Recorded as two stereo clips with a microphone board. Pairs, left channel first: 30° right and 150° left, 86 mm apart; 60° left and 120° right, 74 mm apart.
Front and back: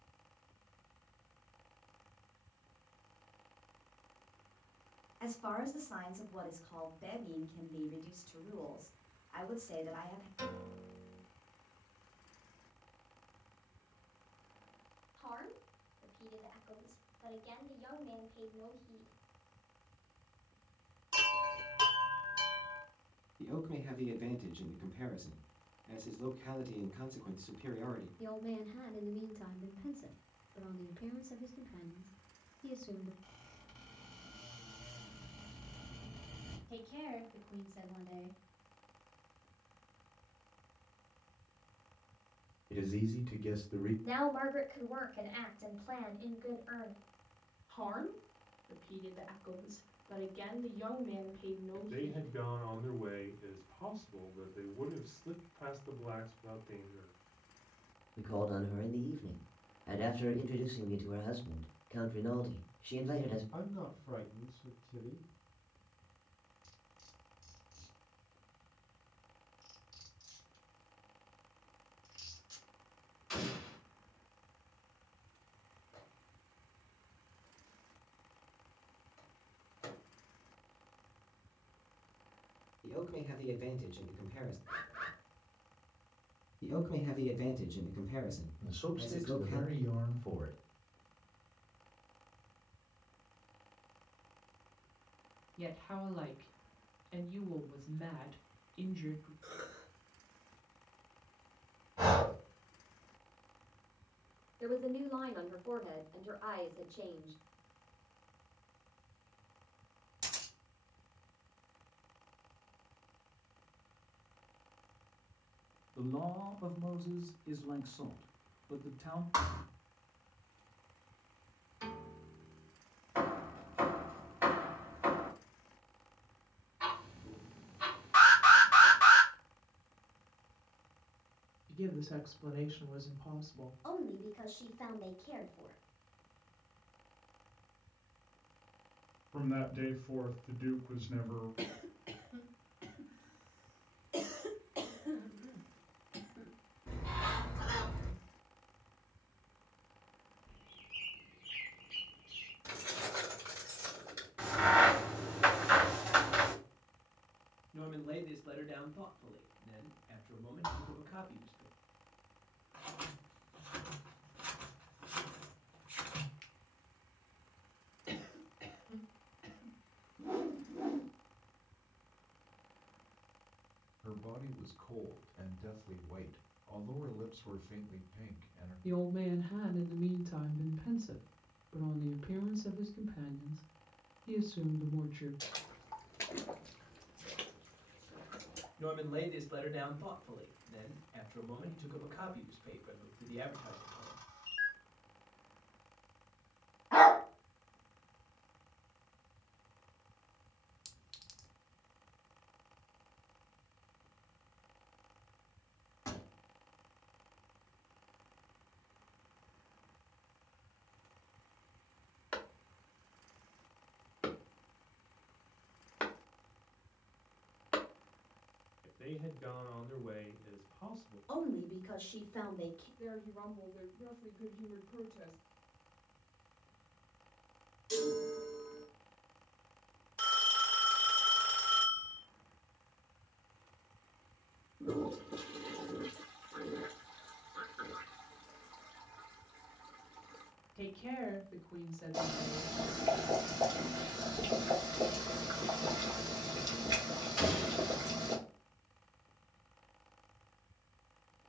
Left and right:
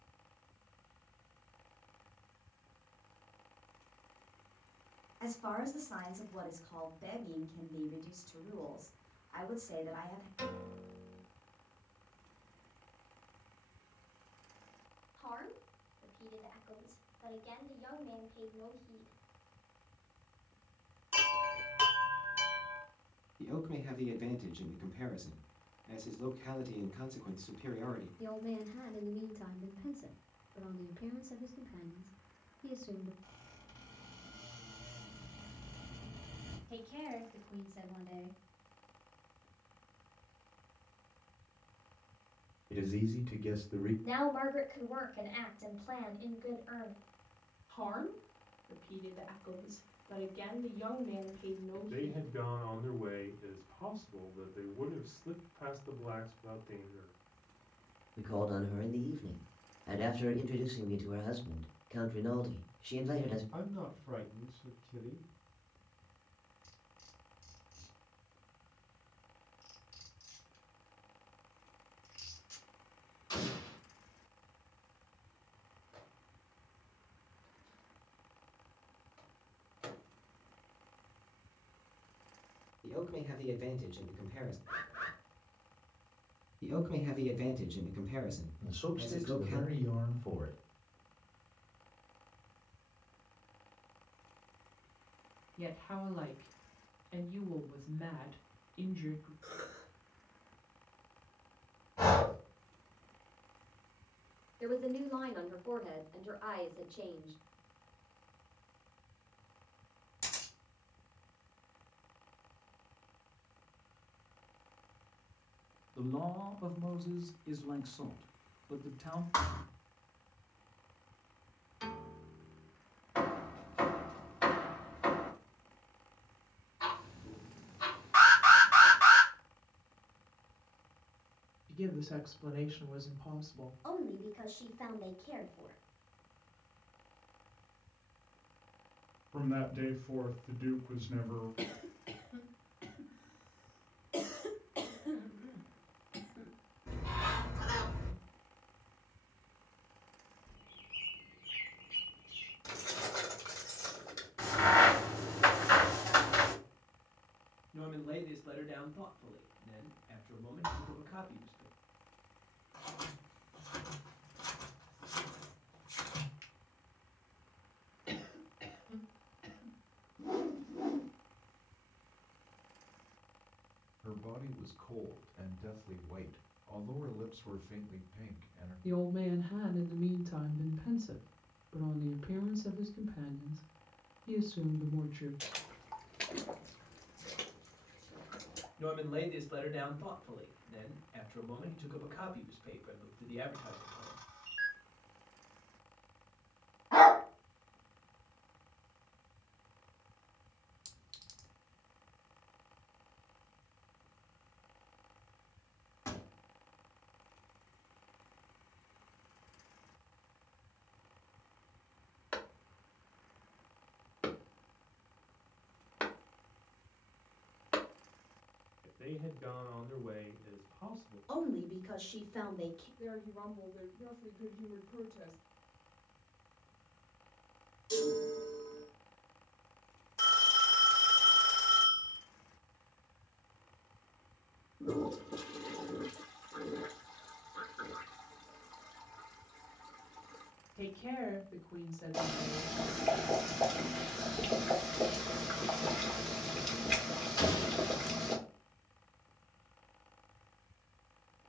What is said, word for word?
As far as the science of what is called begging can be reduced to rules, I would say that I have harm? Repeated the echoes, but again the young man paid no heed. The oak may have the advantage in the comparison, as his locality and consequent superiority. The old man had in the meantime been pensive, but on the appearance of his companions, he assumed a... Take care, the queen said one day. It is easy to guess the re- Now Margaret could work and act and plan in good earnest. Harm? Repeated the echoes, but again the young man paid no heed. If they had gone on their way, it is possible that they would have slipped past the blacks without danger. We called on her in the evening, and after introducing me to her husband, Count Rinaldi, she invited us... I'm not frightened, said Kitty. The oak may have the advantage in the comparison. The oak may have the advantage in the comparison. The soap sticks the very yarn for it. Yet how alike, and Ewell was mad, injured. There was a new line on her forehead, and her eyes had changed. The law of Moses is like salt, but the town... To give this explanation was impossible. Only because she found they cared for her. From that day forth, the Duke was never... Norman laid this letter down thoughtfully. Then, after a moment, he took up a copy newspaper. Her body was cold and deathly white, although her lips were faintly pink and her... The old man had in the meantime been pensive, but on the appearance of his companions, he assumed a more cheerful... Norman laid this letter down thoughtfully. Then, after a moment, he took up a copy newspaper and looked through the advertising column. They had gone on their way, it is possible. Only because she found they... There he rumbled a roughly good-humored protest. Take care, the queen said one day.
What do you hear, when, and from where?
5.2 s a woman speaking: 45° left, 1.6 m
10.4 s a piano: 170° right, 1.0 m
15.2 s a woman speaking: 110° left, 1.7 m
21.1 s a chime: straight behind, 0.7 m
23.4 s a man speaking: 115° left, 0.8 m
28.2 s a woman speaking: 35° left, 0.8 m
33.2 s a squeak: 50° left, 1.3 m
36.7 s a woman speaking: 170° right, 0.9 m
42.7 s a man speaking: 35° left, 0.8 m
44.0 s a woman speaking: 95° left, 1.0 m
47.7 s a woman speaking: 50° left, 1.6 m
51.7 s a man speaking: 90° left, 1.4 m
58.2 s a man speaking: straight ahead, 0.7 m
63.5 s a man speaking: 35° right, 1.0 m
66.6 s cutlery clinking: 115° left, 1.4 m
73.3 s an explosion: 55° left, 1.0 m
75.9 s a microwave: 50° right, 0.8 m
82.8 s a man speaking: 10° left, 1.1 m
84.7 s a bird: 45° left, 1.3 m
86.6 s a man speaking: 45° right, 1.2 m
88.6 s a man speaking: 35° left, 1.2 m
95.6 s a woman speaking: 75° left, 0.7 m
99.4 s a cough: 160° right, 1.0 m
102.0 s breathing: 105° left, 1.6 m
104.6 s a woman speaking: straight behind, 1.1 m
110.2 s a camera shutter: 110° left, 1.1 m
116.0 s a man speaking: 150° left, 0.7 m
119.3 s a thud: 105° left, 0.6 m
121.8 s a piano: 150° left, 1.2 m
123.2 s hammering: 120° left, 0.8 m
126.8 s ticking: 80° left, 1.5 m
128.1 s an alarm: 25° left, 1.4 m
131.7 s a woman speaking: 160° left, 0.7 m
133.8 s a woman speaking: 15° left, 1.0 m
139.3 s a man speaking: 160° right, 1.3 m
141.6 s a cough: 105° left, 0.9 m
146.9 s a bird: 30° left, 1.4 m
150.5 s a bird: 60° left, 0.9 m
152.6 s keys jangling: 95° left, 1.4 m
154.4 s a crack: 85° left, 1.7 m
157.7 s a man speaking: 90° left, 0.8 m
160.6 s a thud: 65° right, 0.6 m
162.7 s scissors: 80° left, 0.6 m
166.4 s a finger snap: 110° right, 0.8 m
168.1 s a cough: 115° left, 1.5 m
170.2 s a whoosh: 90° left, 0.8 m
174.0 s a man speaking: 170° right, 1.3 m
178.8 s a woman speaking: 95° left, 1.1 m
185.4 s footsteps: 45° right, 0.7 m; by 188.7 s 95° left, 1.3 m
188.8 s a man speaking: 125° left, 1.4 m
193.5 s a camera shutter: 15° left, 1.3 m
196.9 s a dog barking: 40° left, 1.1 m
200.8 s a clink: 120° right, 0.6 m
206.1 s a pop: 15° left, 0.6 m
212.3 s a clap: 20° left, 0.7 m
218.8 s a man speaking: 105° right, 0.8 m
221.3 s a woman speaking: 10° right, 1.1 m
223.0 s a woman speaking: 50° left, 1.2 m
227.9 s a chime: 55° left, 1.1 m
230.2 s a phone ringing: 35° left, 1.0 m
234.8 s a toilet flushing: 85° left, 0.9 m
240.8 s a woman speaking: 45° left, 1.0 m
242.1 s boiling: 145° left, 0.9 m
247.4 s an explosion: 60° left, 1.0 m